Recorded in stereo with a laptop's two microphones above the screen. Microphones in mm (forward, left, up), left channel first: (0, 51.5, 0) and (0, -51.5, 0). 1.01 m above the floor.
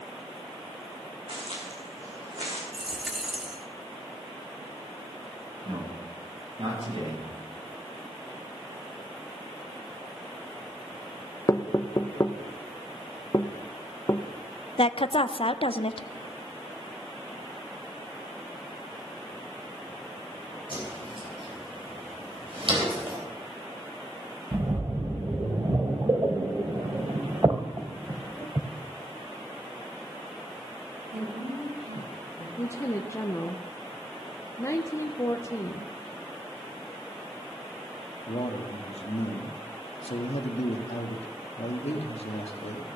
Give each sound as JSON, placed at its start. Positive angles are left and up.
{"t": 1.3, "sound": "footsteps", "side_deg": -65, "distance_m": 3.5}
{"t": 2.7, "sound": "a dropped coin", "side_deg": -5, "distance_m": 0.9}
{"t": 5.6, "sound": "a man speaking", "side_deg": -65, "distance_m": 8.5}
{"t": 11.5, "sound": "knocking", "side_deg": 30, "distance_m": 0.7}
{"t": 14.8, "sound": "a woman speaking", "side_deg": 60, "distance_m": 0.5}
{"t": 20.7, "sound": "a whoosh", "side_deg": -55, "distance_m": 4.0}
{"t": 24.5, "sound": "a splash", "side_deg": -40, "distance_m": 0.9}
{"t": 31.1, "sound": "a woman speaking", "side_deg": -70, "distance_m": 6.5}
{"t": 32.6, "sound": "a woman speaking", "side_deg": 25, "distance_m": 0.6}
{"t": 38.3, "sound": "a man speaking", "side_deg": 70, "distance_m": 1.4}